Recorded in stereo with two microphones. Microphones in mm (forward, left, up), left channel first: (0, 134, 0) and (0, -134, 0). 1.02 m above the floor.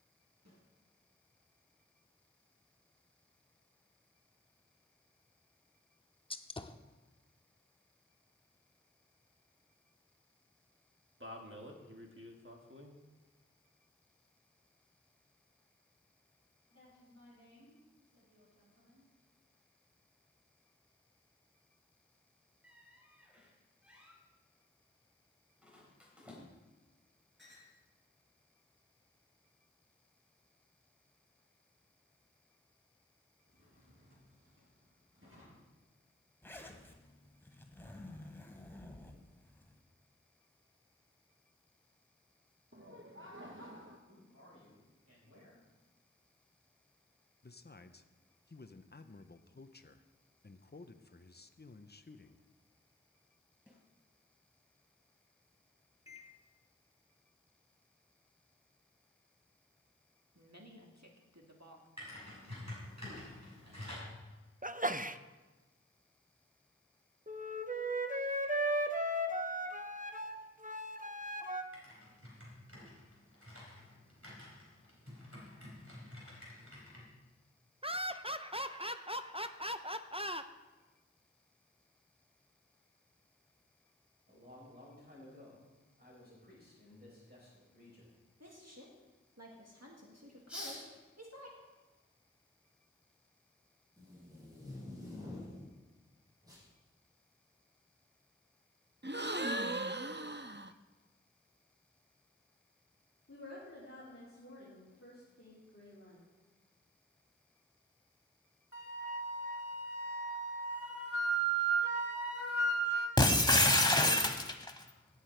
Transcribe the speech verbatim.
Bob Millet, he repeated thoughtfully. That is my name, said the old gentleman. Besides, he was an admirable poacher, and quoted for his skill in shooting. Many a kick did the ball. Like this handsome suit of clothes, is mine. We were up and about next morning, the first faint gray light.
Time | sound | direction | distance
0.5 | a snare drum | 85° right | 6.5 m
6.3 | a gunshot | 20° left (ahead or behind) | 0.6 m
11.2 | a man speaking | 45° right (ahead or behind) | 1.7 m
16.7 | a woman speaking | 70° right (ahead or behind) | 6.5 m
22.6 | a squeak | 5° right (ahead or behind) | 3.5 m
27.4 | a clink | 45° right (ahead or behind) | 7.5 m
33.5 | a drawer | 50° right (ahead or behind) | 5.5 m
36.4 | a zipper | 10° left (ahead or behind) | 1.4 m
42.7 | laughter | 45° right (ahead or behind) | 0.8 m
44.1 | a man speaking | 70° right (ahead or behind) | 6 m
47.4 | a man speaking | 40° left (ahead or behind) | 0.7 m
53.7 | a snare drum | 5° right (ahead or behind) | 3.5 m
56.1 | a microwave | 20° left (ahead or behind) | 1.5 m
60.4 | a woman speaking | 80° right | 2.0 m
62.0 | typing on a keyboard | 85° right | 6.5 m
64.6 | a sneeze | 30° right (ahead or behind) | 0.5 m
67.3 | a flute | 30° right (ahead or behind) | 0.8 m
71.7 | typing on a keyboard | 55° right (ahead or behind) | 4 m
77.8 | laughter | 20° right (ahead or behind) | 0.6 m
84.3 | a man speaking | 35° right (ahead or behind) | 6 m
88.4 | a woman speaking | 70° right (ahead or behind) | 1.6 m
90.5 | a hiss | 5° right (ahead or behind) | 5 m
94.0 | tape being pulled | 15° right (ahead or behind) | 6 m
99.0 | a gasp | 40° right (ahead or behind) | 0.5 m
103.3 | a woman speaking | 50° left (ahead or behind) | 3 m
108.7 | a flute | 60° left (ahead or behind) | 1.4 m
113.2 | breaking glass | 15° left (ahead or behind) | 0.9 m